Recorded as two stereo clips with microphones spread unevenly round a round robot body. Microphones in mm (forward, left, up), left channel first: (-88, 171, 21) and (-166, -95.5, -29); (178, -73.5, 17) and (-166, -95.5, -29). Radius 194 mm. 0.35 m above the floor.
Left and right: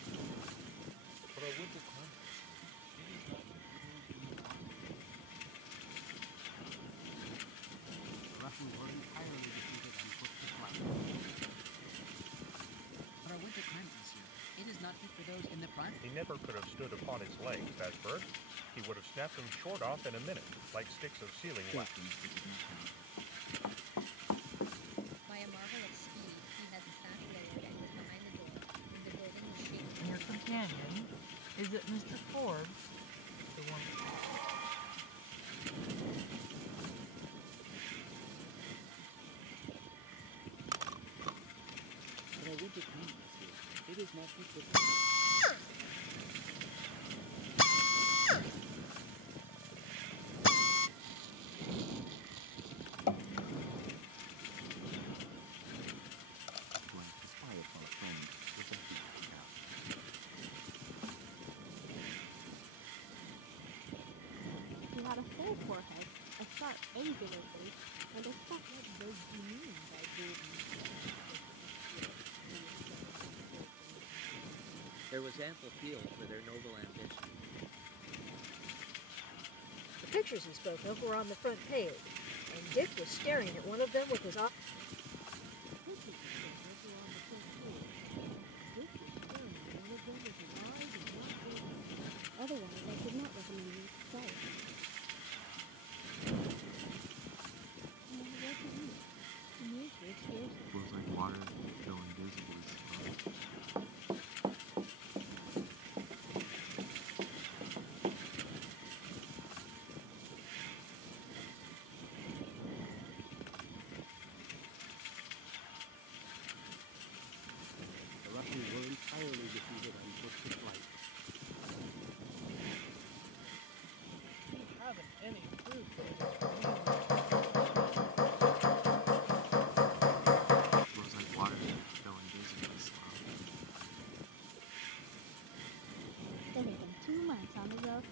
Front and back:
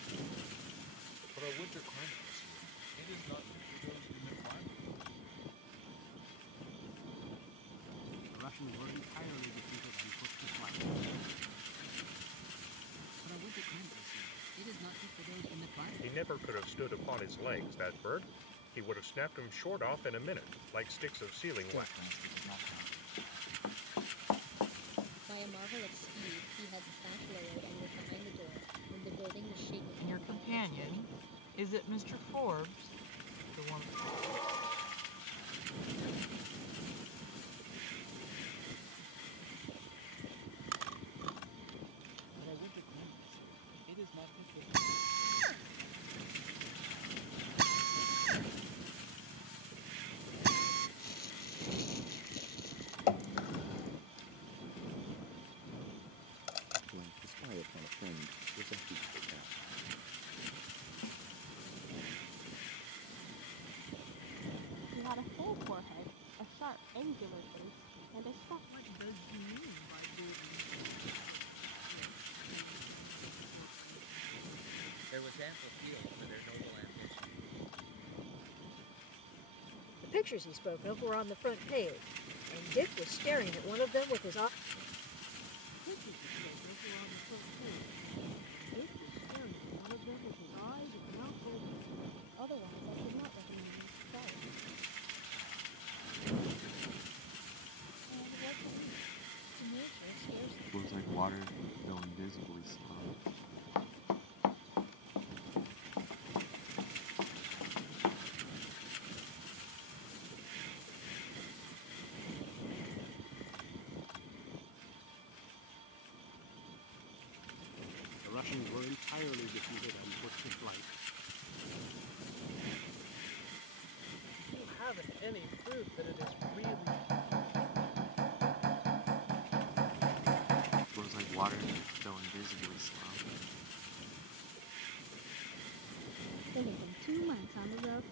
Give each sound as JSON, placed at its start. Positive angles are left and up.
{"t": 1.4, "sound": "a man speaking", "azimuth_deg": -130}
{"t": 8.3, "sound": "a man speaking", "azimuth_deg": 55}
{"t": 13.2, "sound": "a man speaking", "azimuth_deg": 120}
{"t": 16.0, "sound": "a man speaking", "azimuth_deg": -40}
{"t": 21.6, "sound": "a man speaking", "azimuth_deg": 10}
{"t": 23.2, "sound": "running footsteps", "azimuth_deg": 70}
{"t": 25.3, "sound": "a woman speaking", "azimuth_deg": -100}
{"t": 30.0, "sound": "a woman speaking", "azimuth_deg": 30}
{"t": 33.9, "sound": "a squeak", "azimuth_deg": -75}
{"t": 40.7, "sound": "chewing", "azimuth_deg": -165}
{"t": 42.4, "sound": "a man speaking", "azimuth_deg": -165}
{"t": 44.7, "sound": "a drill", "azimuth_deg": 125}
{"t": 51.0, "sound": "crumpling", "azimuth_deg": -60}
{"t": 53.1, "sound": "dripping", "azimuth_deg": 30}
{"t": 56.9, "sound": "a man speaking", "azimuth_deg": -110}
{"t": 61.0, "sound": "a snare drum", "azimuth_deg": -35}
{"t": 65.0, "sound": "a woman speaking", "azimuth_deg": -140}
{"t": 68.7, "sound": "a woman speaking", "azimuth_deg": -30}
{"t": 75.1, "sound": "a man speaking", "azimuth_deg": 175}
{"t": 80.0, "sound": "a woman speaking", "azimuth_deg": 50}
{"t": 85.7, "sound": "a woman speaking", "azimuth_deg": -40}
{"t": 92.4, "sound": "a woman speaking", "azimuth_deg": -175}
{"t": 98.1, "sound": "a woman speaking", "azimuth_deg": -5}
{"t": 100.7, "sound": "a man speaking", "azimuth_deg": -65}
{"t": 103.3, "sound": "running footsteps", "azimuth_deg": -20}
{"t": 118.2, "sound": "a man speaking", "azimuth_deg": -40}
{"t": 124.5, "sound": "a woman speaking", "azimuth_deg": -50}
{"t": 126.0, "sound": "hammering", "azimuth_deg": 125}
{"t": 131.0, "sound": "a man speaking", "azimuth_deg": -95}
{"t": 136.5, "sound": "a woman speaking", "azimuth_deg": -125}